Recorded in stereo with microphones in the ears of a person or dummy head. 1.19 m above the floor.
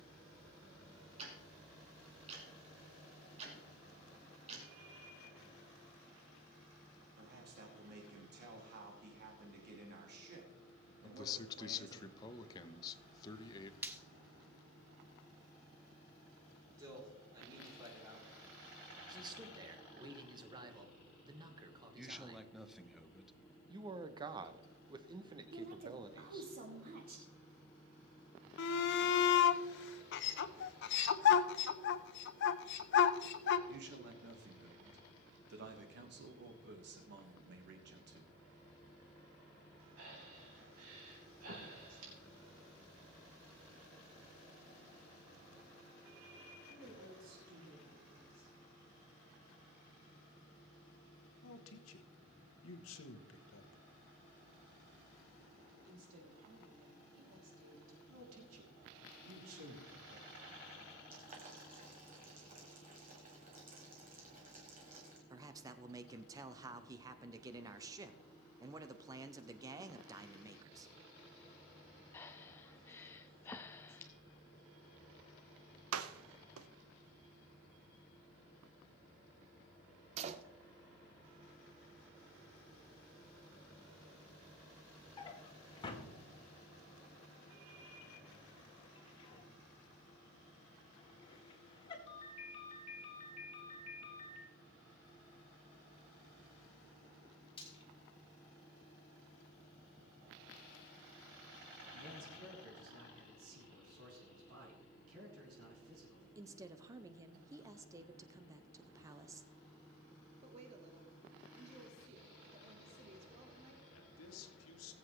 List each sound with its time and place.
1.2 s ticking: 35° right (ahead or behind), 3 m
7.2 s a man speaking: 55° right (ahead or behind), 1.9 m
11.0 s a man speaking: 25° left (ahead or behind), 0.7 m
13.8 s frying: 10° right (ahead or behind), 0.5 m
16.8 s a man speaking: 25° right (ahead or behind), 3.5 m
19.1 s a man speaking: 25° right (ahead or behind), 1.4 m
22.0 s a man speaking: centre (ahead or behind), 0.8 m
23.7 s a man speaking: 25° right (ahead or behind), 0.8 m
25.5 s a woman speaking: 50° right (ahead or behind), 2 m
28.6 s a shout: 60° left (ahead or behind), 0.9 m
33.7 s a man speaking: 55° right (ahead or behind), 1.6 m
40.0 s breathing: 75° right (ahead or behind), 4 m
46.7 s a woman speaking: 45° right (ahead or behind), 3.5 m
51.4 s a man speaking: 70° left (ahead or behind), 1.2 m
55.9 s a woman speaking: 45° right (ahead or behind), 4 m
58.1 s a man speaking: 80° right, 3.5 m
61.1 s boiling: 40° right (ahead or behind), 1.8 m
65.3 s a man speaking: 20° right (ahead or behind), 0.6 m
72.1 s breathing: 15° left (ahead or behind), 0.6 m
75.9 s a door slam: 85° right, 0.7 m
80.2 s a door slam: 35° right (ahead or behind), 0.7 m
85.2 s a drawer: 30° left (ahead or behind), 1.6 m
92.1 s a ringtone: 35° left (ahead or behind), 4.5 m
97.6 s frying: 25° left (ahead or behind), 1.9 m
101.9 s a man speaking: 80° right, 3.5 m
106.3 s a woman speaking: 20° right (ahead or behind), 0.6 m
110.4 s a woman speaking: 35° right (ahead or behind), 1.3 m
113.9 s a man speaking: 80° left, 1.8 m